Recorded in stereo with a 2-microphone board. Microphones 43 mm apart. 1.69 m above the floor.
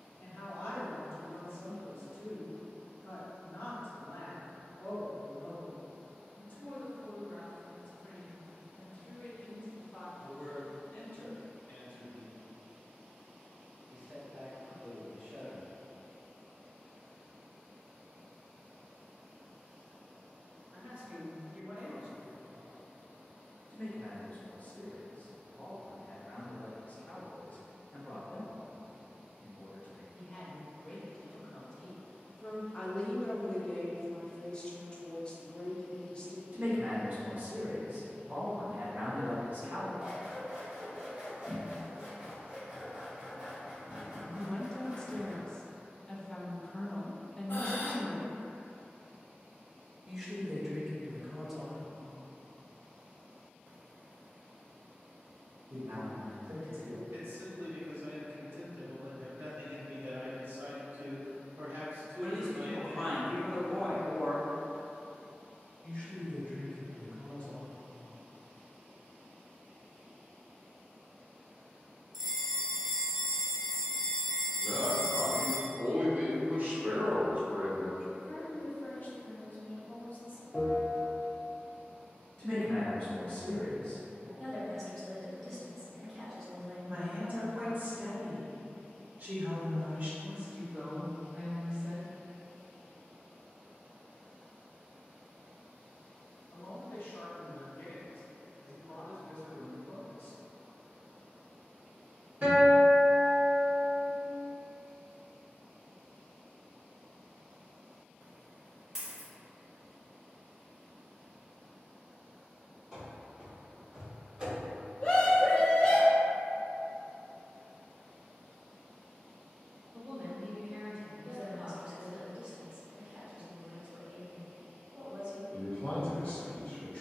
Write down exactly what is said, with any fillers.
And how I want to run some of those too, but not to laugh. Oh, no. You tore the photograph from its frame and threw it into the pocket. The word enter, answered me. He stepped back quickly with a shudder. I'm asking you what ails you. To make matters more serious, Baldwin had rounded up his cowboys and brought them home in order to make. He had great difficulty. From I leaned over the gate with my face turned towards the great east. To make matters more serious, Baldwin had rounded up his cowboys. He went downstairs and found the colonel and Mister Turner. Usually they drink into the cards on. He mounted and his heel. It's simply because I am contemptible and have nothing in me that I decided to, perhaps to. When these people find you were a boy, or usually they drink into the cards on. Yeah, only the English sparrows were to make matters more serious. The other prisoners lived at a distance, and captors were laying. My hands are quite steady. Gee, how much must you go? I only said. Along they sharpened their gaze, they brought his visitor in close. Atlantis.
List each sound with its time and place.
0.2 s a woman speaking: 70° left (ahead or behind), 0.9 m
6.3 s a woman speaking: 40° left (ahead or behind), 1.0 m
10.2 s a man speaking: 55° left (ahead or behind), 1.3 m
13.9 s a man speaking: 30° right (ahead or behind), 1.1 m
20.7 s a man speaking: 35° right (ahead or behind), 1.3 m
23.7 s a man speaking: 40° left (ahead or behind), 0.7 m
30.1 s a woman speaking: 20° left (ahead or behind), 0.9 m
32.7 s a woman speaking: 25° left (ahead or behind), 0.6 m
36.5 s a man speaking: 45° right (ahead or behind), 0.9 m
40.0 s scissors: 25° right (ahead or behind), 1.5 m
44.4 s a woman speaking: 20° left (ahead or behind), 0.6 m
47.5 s breathing: 60° left (ahead or behind), 0.5 m
50.1 s a woman speaking: 5° right (ahead or behind), 0.8 m
55.7 s a man speaking: 70° right (ahead or behind), 0.8 m
57.1 s a man speaking: 70° right (ahead or behind), 0.8 m
62.2 s a woman speaking: 5° left (ahead or behind), 1.3 m
65.8 s a woman speaking: 30° left (ahead or behind), 1.9 m
72.1 s a bell: 10° right (ahead or behind), 0.6 m
74.6 s a man speaking: 45° right (ahead or behind), 0.8 m
78.1 s a woman speaking: 50° left (ahead or behind), 0.7 m
80.5 s a bell: 15° left (ahead or behind), 0.7 m
82.4 s a man speaking: 20° left (ahead or behind), 1.8 m
84.4 s a woman speaking: 5° left (ahead or behind), 1.5 m
86.9 s a woman speaking: 45° right (ahead or behind), 0.9 m
90.2 s a woman speaking: 45° right (ahead or behind), 1.0 m
96.5 s a man speaking: 70° left (ahead or behind), 0.8 m
102.4 s a guitar: 35° right (ahead or behind), 1.8 m
109.0 s a dropped coin: 10° right (ahead or behind), 1.0 m
112.9 s running footsteps: 5° right (ahead or behind), 1.7 m; by 114.7 s 20° right (ahead or behind), 2.5 m
115.0 s a scream: 25° left (ahead or behind), 0.5 m
119.9 s a woman speaking: 35° right (ahead or behind), 1.2 m
121.2 s a woman speaking: 30° right (ahead or behind), 1.1 m
125.5 s a man speaking: 40° left (ahead or behind), 1.5 m